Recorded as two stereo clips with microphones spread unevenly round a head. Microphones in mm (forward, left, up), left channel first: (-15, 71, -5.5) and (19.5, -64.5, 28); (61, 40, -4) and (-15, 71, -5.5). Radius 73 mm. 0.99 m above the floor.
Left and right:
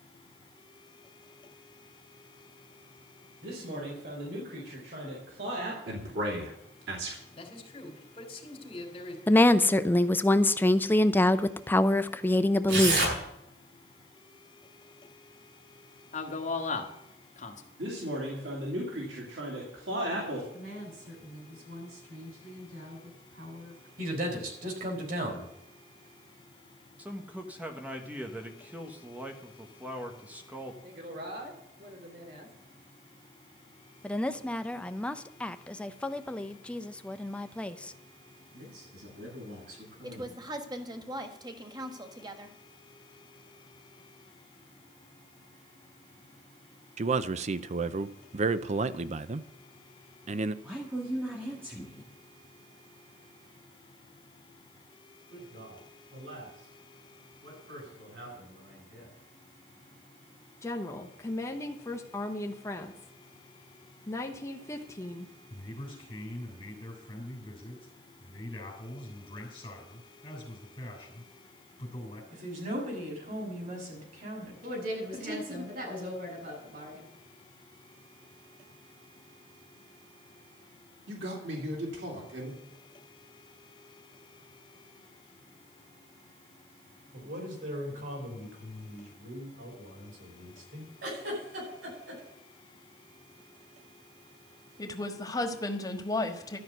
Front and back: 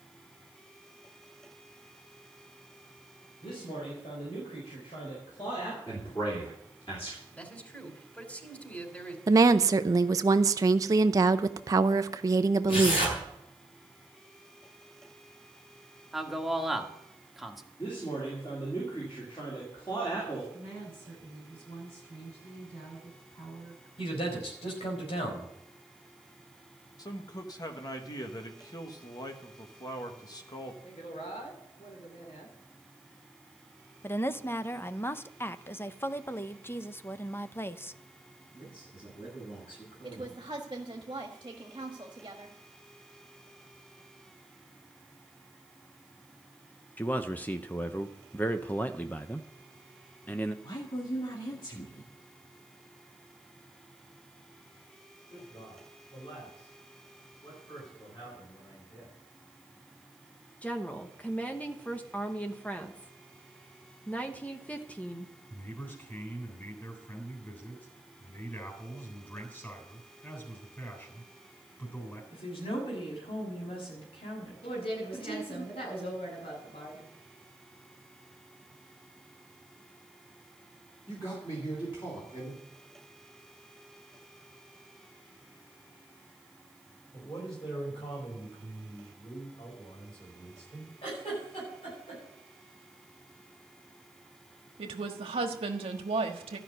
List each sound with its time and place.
3.4 s a man speaking: 50° right, 4.5 m; by 5.8 s 70° right, 4 m
5.9 s a man speaking: 90° right, 3 m
7.3 s a man speaking: 50° left, 3 m
9.3 s a woman speaking: 155° left, 0.6 m
12.7 s tearing paper: 65° right, 8 m
16.1 s a man speaking: 70° left, 2.0 m
17.8 s a man speaking: 85° right, 3 m
20.5 s a woman speaking: 80° right, 10 m
24.0 s a man speaking: 45° right, 4 m
27.0 s a man speaking: 10° left, 1.3 m
30.8 s a woman speaking: 55° right, 3.5 m
34.0 s a woman speaking: 35° left, 0.7 m
38.5 s a man speaking: 60° right, 9 m
40.0 s a woman speaking: 145° right, 1.4 m
47.0 s a man speaking: 85° right, 0.6 m
50.6 s a woman speaking: 5° left, 2 m
55.3 s a man speaking: 80° right, 9.5 m
60.6 s a woman speaking: 50° left, 1.1 m
65.5 s a man speaking: 45° left, 3.5 m
72.3 s a woman speaking: 40° right, 6 m
74.6 s a woman speaking: 55° right, 7 m
81.1 s a man speaking: 85° right, 3 m
87.1 s a man speaking: 80° right, 5.5 m
91.0 s a giggle: 75° right, 9 m
94.8 s a woman speaking: 170° left, 1.3 m